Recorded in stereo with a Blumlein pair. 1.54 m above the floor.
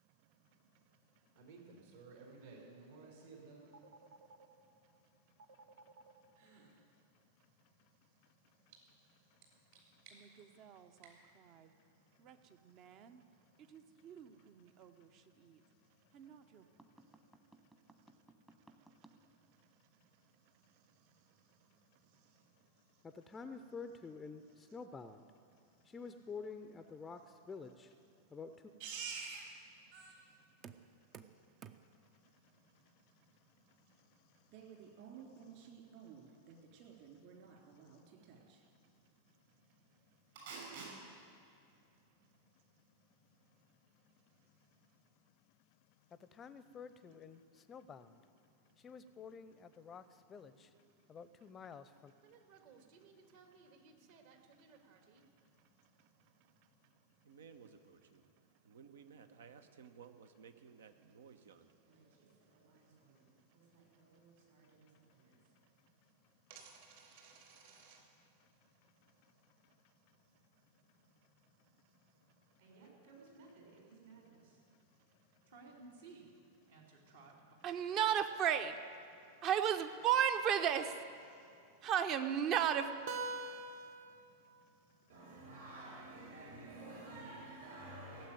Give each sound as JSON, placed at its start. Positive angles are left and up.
{"t": 1.4, "sound": "a man speaking", "azimuth_deg": -70, "distance_m": 3.5}
{"t": 3.7, "sound": "a phone ringing", "azimuth_deg": -60, "distance_m": 1.4}
{"t": 6.3, "sound": "a gasp", "azimuth_deg": -55, "distance_m": 5.5}
{"t": 8.7, "sound": "a splash", "azimuth_deg": -55, "distance_m": 3.5}
{"t": 10.1, "sound": "a woman speaking", "azimuth_deg": -40, "distance_m": 0.9}
{"t": 16.8, "sound": "tapping", "azimuth_deg": -10, "distance_m": 1.1}
{"t": 23.0, "sound": "a man speaking", "azimuth_deg": 15, "distance_m": 0.6}
{"t": 28.8, "sound": "a baby crying", "azimuth_deg": -50, "distance_m": 3.0}
{"t": 30.6, "sound": "knocking", "azimuth_deg": -30, "distance_m": 0.7}
{"t": 34.5, "sound": "a woman speaking", "azimuth_deg": -45, "distance_m": 3.5}
{"t": 40.4, "sound": "tape being pulled", "azimuth_deg": -60, "distance_m": 6.5}
{"t": 46.1, "sound": "a man speaking", "azimuth_deg": 25, "distance_m": 0.8}
{"t": 52.2, "sound": "a woman speaking", "azimuth_deg": -50, "distance_m": 1.9}
{"t": 57.2, "sound": "a man speaking", "azimuth_deg": -65, "distance_m": 1.0}
{"t": 61.9, "sound": "a woman speaking", "azimuth_deg": -60, "distance_m": 6.0}
{"t": 66.5, "sound": "a dropped coin", "azimuth_deg": -55, "distance_m": 3.0}
{"t": 72.6, "sound": "a woman speaking", "azimuth_deg": -60, "distance_m": 6.5}
{"t": 75.5, "sound": "a woman speaking", "azimuth_deg": -70, "distance_m": 3.0}
{"t": 77.6, "sound": "a shout", "azimuth_deg": -35, "distance_m": 1.0}
{"t": 83.1, "sound": "a guitar", "azimuth_deg": -55, "distance_m": 1.6}
{"t": 85.1, "sound": "singing", "azimuth_deg": -65, "distance_m": 6.5}